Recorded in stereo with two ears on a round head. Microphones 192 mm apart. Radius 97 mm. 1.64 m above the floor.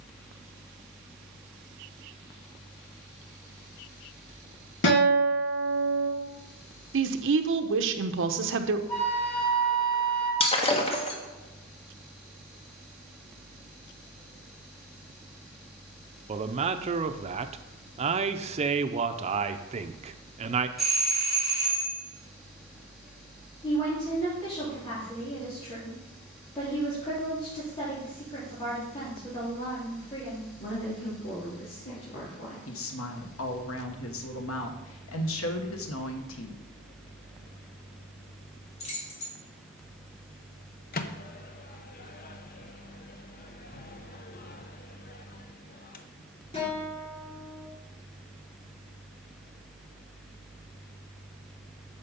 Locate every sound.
4.8 s a guitar: 60° left (ahead or behind), 3.5 m
6.9 s a woman speaking: 60° right (ahead or behind), 0.9 m
8.9 s a flute: 80° left, 5.5 m
10.4 s breaking glass: 25° left (ahead or behind), 1.1 m
16.3 s a man speaking: 30° right (ahead or behind), 0.6 m
20.8 s a doorbell: centre (ahead or behind), 4 m
23.6 s a woman speaking: 20° left (ahead or behind), 3.5 m
30.6 s a woman speaking: 55° left (ahead or behind), 3 m
32.7 s a woman speaking: 65° left (ahead or behind), 1.3 m
38.8 s keys jangling: 30° left (ahead or behind), 3 m
40.9 s a microwave: 45° left (ahead or behind), 0.7 m
46.5 s a guitar: 30° left (ahead or behind), 4 m